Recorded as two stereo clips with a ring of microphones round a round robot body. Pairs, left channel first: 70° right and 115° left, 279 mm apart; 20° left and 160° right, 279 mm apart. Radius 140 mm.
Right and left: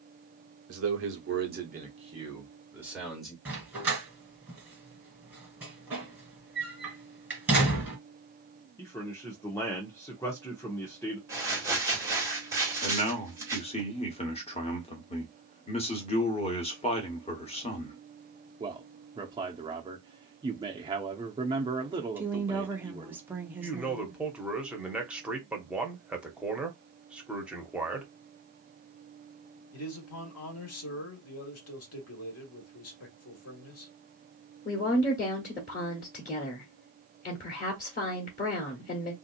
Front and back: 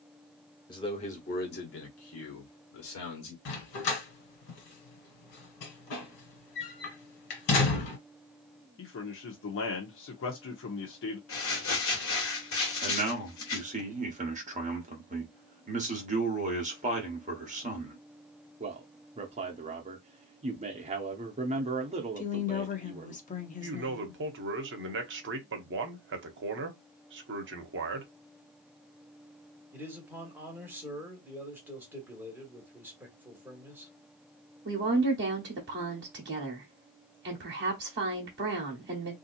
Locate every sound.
0.7 s a man speaking: 95° left, 1.2 m; by 3.4 s 20° left, 1.6 m
3.5 s a dog barking: 30° left, 1.7 m
8.8 s a man speaking: 10° left, 0.8 m
11.3 s crumpling: 35° left, 1.8 m
12.8 s a man speaking: 120° right, 1.2 m
18.6 s a man speaking: 165° left, 0.7 m
22.2 s a woman speaking: 40° left, 0.7 m
23.6 s a man speaking: 165° right, 0.9 m
29.7 s a man speaking: 75° right, 1.4 m
34.6 s a woman speaking: 120° right, 1.3 m